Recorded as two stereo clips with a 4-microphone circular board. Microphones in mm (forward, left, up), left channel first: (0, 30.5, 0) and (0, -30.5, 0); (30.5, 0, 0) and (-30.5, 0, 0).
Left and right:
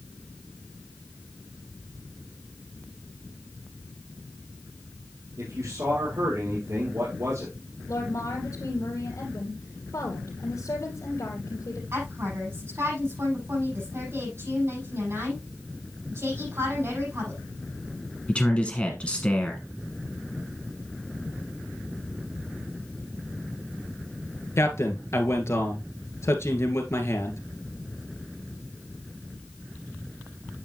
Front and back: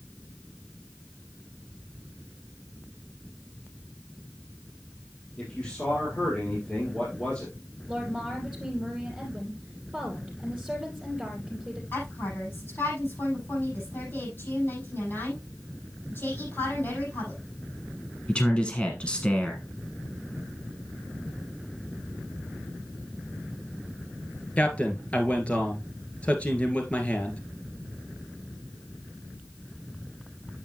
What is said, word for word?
If you saw or heard anything, what was it? Lord Mar, between Murray and Edwin, followed, and the servants and guard completed. F. Carter, subscribed and sworn before me this third day of June, nineteen oh nine. J E. Potter, Notary Public. He turned his head to stare. Captain, I went on, touching him with my hand.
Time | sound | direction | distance
5.4 | a man speaking | 70° right | 4.5 m
7.9 | a woman speaking | 95° left | 2.5 m
11.9 | a woman speaking | 50° right | 7.5 m
18.3 | a man speaking | 45° left | 1.4 m
24.6 | a man speaking | 65° left | 1.9 m